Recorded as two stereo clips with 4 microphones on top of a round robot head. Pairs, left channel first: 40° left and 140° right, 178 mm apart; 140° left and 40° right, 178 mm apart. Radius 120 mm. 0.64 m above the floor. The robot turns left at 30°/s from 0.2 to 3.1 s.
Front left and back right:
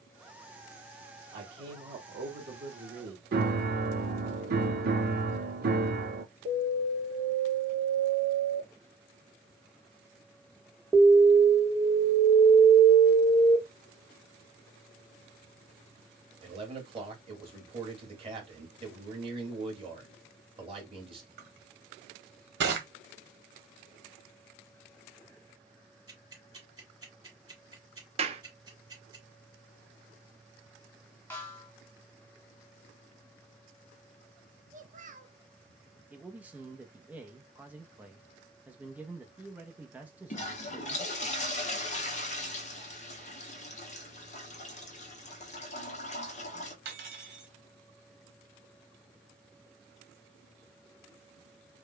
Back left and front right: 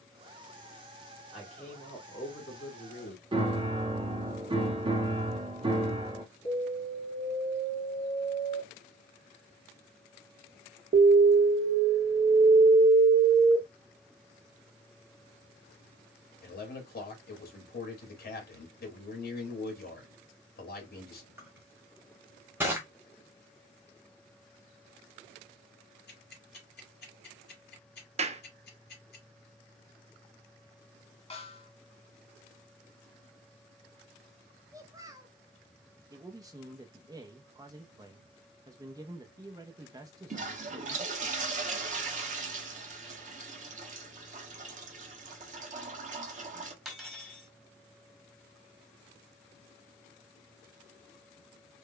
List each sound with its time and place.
1.3 s a man speaking: 125° right, 1.8 m; by 3.2 s straight behind, 1.8 m
3.3 s a piano: 105° right, 0.6 m
6.5 s an alarm: 160° left, 2.5 m
10.9 s an alarm: 55° right, 1.1 m
16.4 s a man speaking: 165° left, 1.8 m
21.4 s crushing: 120° right, 1.0 m
26.1 s ticking: 155° left, 2.5 m
28.2 s a clap: 85° right, 0.6 m
31.3 s a snare drum: 115° left, 1.3 m
34.7 s a child speaking: 110° right, 0.9 m
36.1 s a man speaking: 75° right, 0.7 m
40.3 s a toilet flushing: straight ahead, 1.0 m
46.9 s cutlery clinking: 130° right, 1.1 m